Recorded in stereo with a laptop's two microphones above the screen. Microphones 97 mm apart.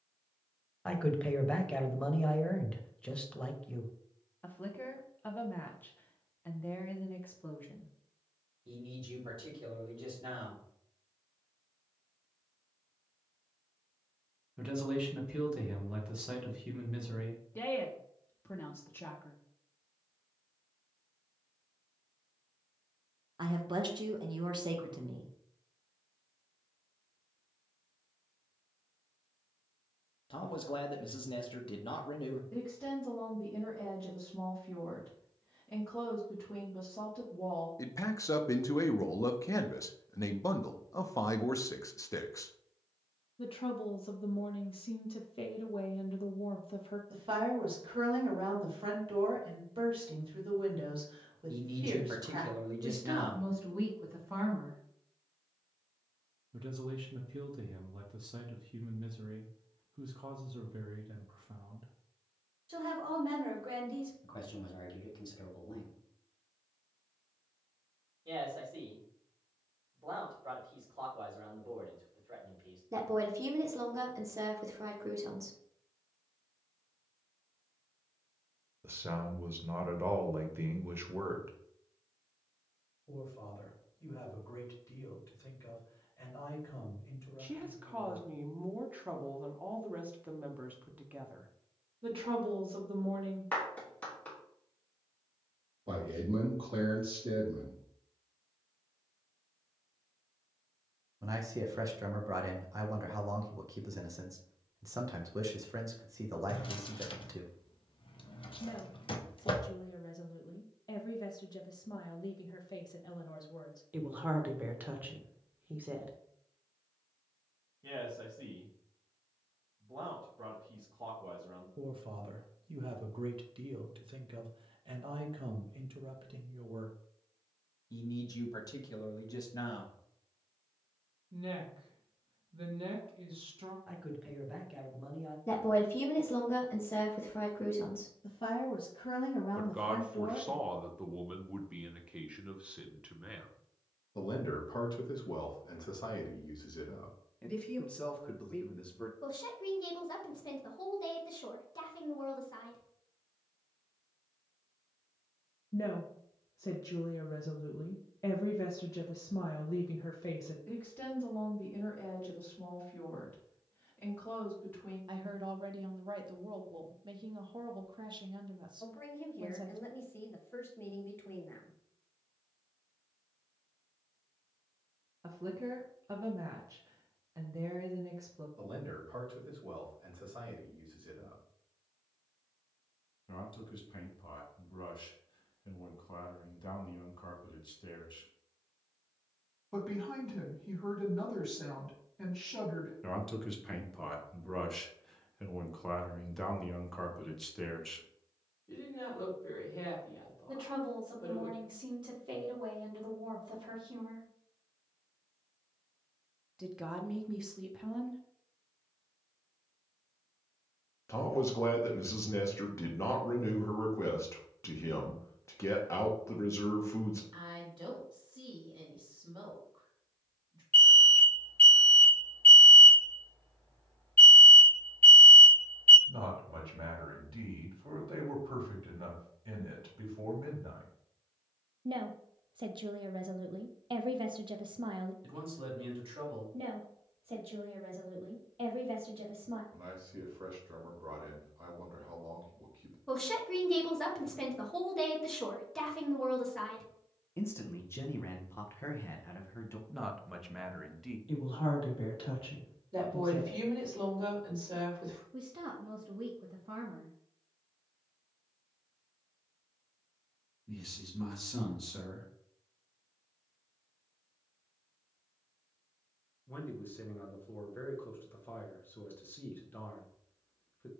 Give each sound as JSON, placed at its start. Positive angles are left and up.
{"t": 0.8, "sound": "a man speaking", "side_deg": 10, "distance_m": 0.9}
{"t": 4.4, "sound": "a woman speaking", "side_deg": 20, "distance_m": 0.6}
{"t": 8.7, "sound": "a man speaking", "side_deg": -55, "distance_m": 1.8}
{"t": 14.6, "sound": "a man speaking", "side_deg": -10, "distance_m": 0.9}
{"t": 17.6, "sound": "a woman speaking", "side_deg": 25, "distance_m": 0.6}
{"t": 23.4, "sound": "a woman speaking", "side_deg": -50, "distance_m": 0.7}
{"t": 30.3, "sound": "a man speaking", "side_deg": 65, "distance_m": 0.8}
{"t": 32.5, "sound": "a woman speaking", "side_deg": 20, "distance_m": 1.1}
{"t": 37.8, "sound": "a man speaking", "side_deg": 35, "distance_m": 0.5}
{"t": 43.4, "sound": "a woman speaking", "side_deg": 70, "distance_m": 0.6}
{"t": 47.1, "sound": "a woman speaking", "side_deg": -65, "distance_m": 1.5}
{"t": 51.5, "sound": "a man speaking", "side_deg": -45, "distance_m": 0.9}
{"t": 52.8, "sound": "a woman speaking", "side_deg": -25, "distance_m": 1.2}
{"t": 56.5, "sound": "a man speaking", "side_deg": -55, "distance_m": 0.6}
{"t": 62.7, "sound": "a woman speaking", "side_deg": -60, "distance_m": 1.6}
{"t": 64.2, "sound": "a man speaking", "side_deg": 50, "distance_m": 1.4}
{"t": 68.2, "sound": "a man speaking", "side_deg": -55, "distance_m": 1.8}
{"t": 72.9, "sound": "a woman speaking", "side_deg": -35, "distance_m": 0.9}
{"t": 78.8, "sound": "a man speaking", "side_deg": -25, "distance_m": 0.9}
{"t": 83.1, "sound": "a man speaking", "side_deg": 30, "distance_m": 1.8}
{"t": 87.4, "sound": "a woman speaking", "side_deg": -20, "distance_m": 0.8}
{"t": 92.0, "sound": "a woman speaking", "side_deg": -65, "distance_m": 1.5}
{"t": 93.5, "sound": "a clap", "side_deg": 15, "distance_m": 1.2}
{"t": 95.9, "sound": "a man speaking", "side_deg": -65, "distance_m": 1.7}
{"t": 101.2, "sound": "a man speaking", "side_deg": -35, "distance_m": 0.6}
{"t": 106.5, "sound": "a drawer", "side_deg": 65, "distance_m": 0.5}
{"t": 108.6, "sound": "a woman speaking", "side_deg": 45, "distance_m": 0.7}
{"t": 113.9, "sound": "a woman speaking", "side_deg": -20, "distance_m": 0.9}
{"t": 117.8, "sound": "a man speaking", "side_deg": -45, "distance_m": 1.0}
{"t": 121.8, "sound": "a man speaking", "side_deg": -65, "distance_m": 0.7}
{"t": 127.9, "sound": "a man speaking", "side_deg": 40, "distance_m": 1.1}
{"t": 131.3, "sound": "a woman speaking", "side_deg": -70, "distance_m": 1.1}
{"t": 133.9, "sound": "a man speaking", "side_deg": -5, "distance_m": 0.9}
{"t": 135.5, "sound": "a woman speaking", "side_deg": 25, "distance_m": 0.7}
{"t": 138.2, "sound": "a woman speaking", "side_deg": 55, "distance_m": 0.8}
{"t": 139.6, "sound": "a man speaking", "side_deg": -10, "distance_m": 0.5}
{"t": 144.2, "sound": "a man speaking", "side_deg": 50, "distance_m": 0.9}
{"t": 147.4, "sound": "a man speaking", "side_deg": 10, "distance_m": 0.8}
{"t": 149.2, "sound": "a woman speaking", "side_deg": 45, "distance_m": 1.0}
{"t": 155.7, "sound": "a woman speaking", "side_deg": 35, "distance_m": 0.6}
{"t": 160.7, "sound": "a woman speaking", "side_deg": 20, "distance_m": 1.6}
{"t": 165.1, "sound": "a woman speaking", "side_deg": -50, "distance_m": 0.8}
{"t": 168.8, "sound": "a woman speaking", "side_deg": 25, "distance_m": 0.7}
{"t": 175.2, "sound": "a woman speaking", "side_deg": -35, "distance_m": 0.6}
{"t": 178.6, "sound": "a man speaking", "side_deg": -60, "distance_m": 1.5}
{"t": 183.3, "sound": "a man speaking", "side_deg": 55, "distance_m": 1.5}
{"t": 189.7, "sound": "a woman speaking", "side_deg": 0, "distance_m": 1.5}
{"t": 193.0, "sound": "a man speaking", "side_deg": 0, "distance_m": 0.7}
{"t": 198.7, "sound": "a woman speaking", "side_deg": 30, "distance_m": 1.5}
{"t": 200.5, "sound": "a woman speaking", "side_deg": -55, "distance_m": 1.7}
{"t": 206.6, "sound": "a woman speaking", "side_deg": -5, "distance_m": 0.7}
{"t": 211.1, "sound": "a man speaking", "side_deg": 30, "distance_m": 0.9}
{"t": 217.3, "sound": "a woman speaking", "side_deg": -55, "distance_m": 2.0}
{"t": 220.7, "sound": "an alarm", "side_deg": 20, "distance_m": 1.8}
{"t": 226.1, "sound": "a man speaking", "side_deg": -65, "distance_m": 1.6}
{"t": 231.8, "sound": "a woman speaking", "side_deg": -55, "distance_m": 0.5}
{"t": 235.2, "sound": "a man speaking", "side_deg": -65, "distance_m": 1.6}
{"t": 236.5, "sound": "a woman speaking", "side_deg": -80, "distance_m": 1.5}
{"t": 239.7, "sound": "a man speaking", "side_deg": -45, "distance_m": 1.4}
{"t": 243.1, "sound": "a woman speaking", "side_deg": 5, "distance_m": 1.0}
{"t": 247.4, "sound": "a man speaking", "side_deg": 25, "distance_m": 0.6}
{"t": 249.9, "sound": "a man speaking", "side_deg": 0, "distance_m": 0.5}
{"t": 251.3, "sound": "a woman speaking", "side_deg": 65, "distance_m": 1.3}
{"t": 252.9, "sound": "a woman speaking", "side_deg": -55, "distance_m": 1.8}
{"t": 255.3, "sound": "a woman speaking", "side_deg": -50, "distance_m": 0.8}
{"t": 260.7, "sound": "a man speaking", "side_deg": 0, "distance_m": 1.1}
{"t": 266.5, "sound": "a man speaking", "side_deg": 20, "distance_m": 0.8}